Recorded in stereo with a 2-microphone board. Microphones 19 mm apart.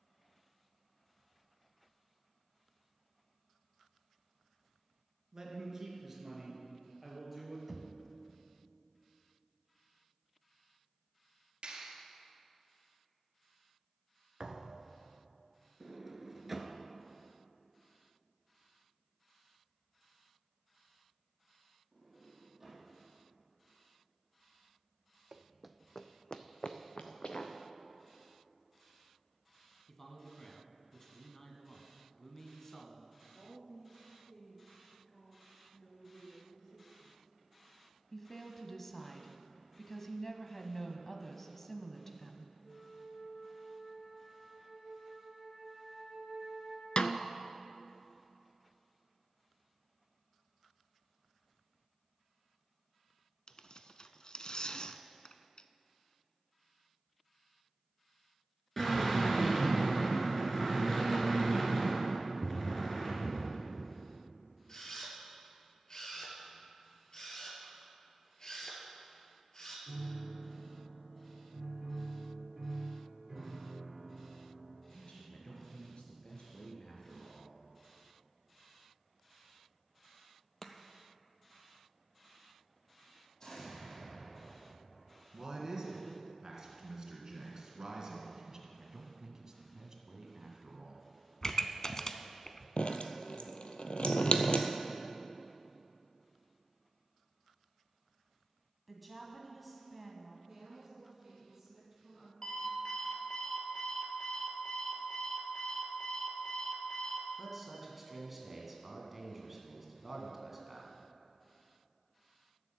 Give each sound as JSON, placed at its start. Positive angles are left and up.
{"t": 5.3, "sound": "a man speaking", "side_deg": -30, "distance_m": 2.5}
{"t": 7.7, "sound": "knocking", "side_deg": -5, "distance_m": 0.9}
{"t": 11.6, "sound": "a clap", "side_deg": -65, "distance_m": 2.0}
{"t": 14.4, "sound": "a thud", "side_deg": -35, "distance_m": 1.0}
{"t": 15.8, "sound": "a sliding door", "side_deg": -15, "distance_m": 1.0}
{"t": 21.9, "sound": "a sliding door", "side_deg": -10, "distance_m": 5.0}
{"t": 25.3, "sound": "running footsteps", "side_deg": -35, "distance_m": 0.5}
{"t": 29.9, "sound": "a man speaking", "side_deg": 20, "distance_m": 1.5}
{"t": 33.4, "sound": "a woman speaking", "side_deg": 25, "distance_m": 3.0}
{"t": 38.1, "sound": "a woman speaking", "side_deg": 20, "distance_m": 1.0}
{"t": 42.6, "sound": "a flute", "side_deg": -15, "distance_m": 3.0}
{"t": 47.0, "sound": "a snare drum", "side_deg": 60, "distance_m": 0.5}
{"t": 53.5, "sound": "tearing paper", "side_deg": 50, "distance_m": 0.5}
{"t": 58.8, "sound": "a drill", "side_deg": 20, "distance_m": 3.0}
{"t": 64.7, "sound": "a camera shutter", "side_deg": 35, "distance_m": 2.5}
{"t": 69.9, "sound": "a piano", "side_deg": -15, "distance_m": 3.5}
{"t": 74.9, "sound": "a man speaking", "side_deg": 65, "distance_m": 3.5}
{"t": 80.6, "sound": "chopping", "side_deg": 15, "distance_m": 0.9}
{"t": 83.4, "sound": "an explosion", "side_deg": 40, "distance_m": 4.5}
{"t": 85.3, "sound": "a man speaking", "side_deg": -35, "distance_m": 2.0}
{"t": 88.3, "sound": "a man speaking", "side_deg": -30, "distance_m": 1.8}
{"t": 91.4, "sound": "a pop", "side_deg": 30, "distance_m": 0.7}
{"t": 92.8, "sound": "dripping", "side_deg": 85, "distance_m": 1.0}
{"t": 98.9, "sound": "a woman speaking", "side_deg": 0, "distance_m": 1.7}
{"t": 100.5, "sound": "a woman speaking", "side_deg": -20, "distance_m": 5.0}
{"t": 102.4, "sound": "an alarm clock", "side_deg": 50, "distance_m": 2.0}
{"t": 107.4, "sound": "a man speaking", "side_deg": -10, "distance_m": 2.0}